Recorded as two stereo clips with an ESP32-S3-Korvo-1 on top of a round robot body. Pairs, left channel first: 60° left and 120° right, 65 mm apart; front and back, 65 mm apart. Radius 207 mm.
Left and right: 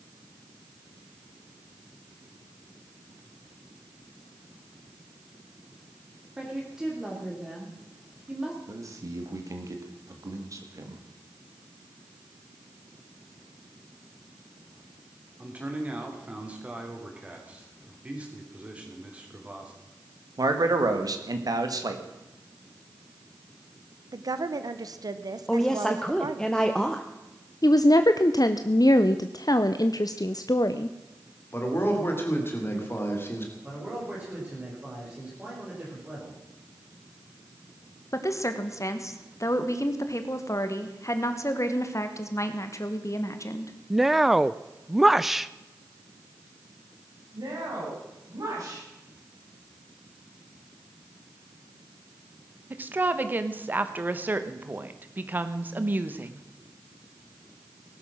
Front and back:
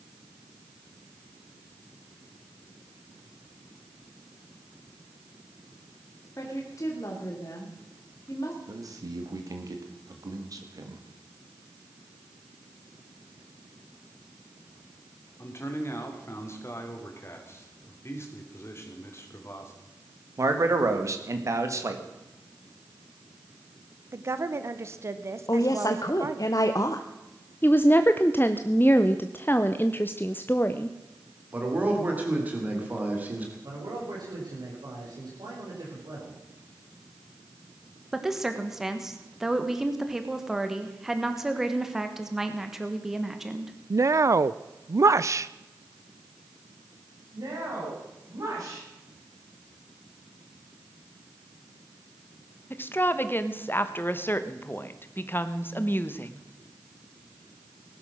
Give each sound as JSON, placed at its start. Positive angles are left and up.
{"t": 6.4, "sound": "a woman speaking", "azimuth_deg": -40, "distance_m": 3.0}
{"t": 8.7, "sound": "a man speaking", "azimuth_deg": -155, "distance_m": 3.0}
{"t": 15.4, "sound": "a man speaking", "azimuth_deg": -50, "distance_m": 3.0}
{"t": 20.4, "sound": "a man speaking", "azimuth_deg": -140, "distance_m": 2.0}
{"t": 24.1, "sound": "a woman speaking", "azimuth_deg": -135, "distance_m": 1.1}
{"t": 25.5, "sound": "a woman speaking", "azimuth_deg": -20, "distance_m": 1.0}
{"t": 27.6, "sound": "a woman speaking", "azimuth_deg": 55, "distance_m": 0.7}
{"t": 31.5, "sound": "a man speaking", "azimuth_deg": 115, "distance_m": 3.0}
{"t": 33.6, "sound": "a man speaking", "azimuth_deg": 175, "distance_m": 6.5}
{"t": 38.1, "sound": "a woman speaking", "azimuth_deg": 100, "distance_m": 1.5}
{"t": 43.9, "sound": "a woman speaking", "azimuth_deg": 155, "distance_m": 0.6}
{"t": 47.3, "sound": "a woman speaking", "azimuth_deg": -145, "distance_m": 8.5}
{"t": 52.7, "sound": "a woman speaking", "azimuth_deg": -55, "distance_m": 1.1}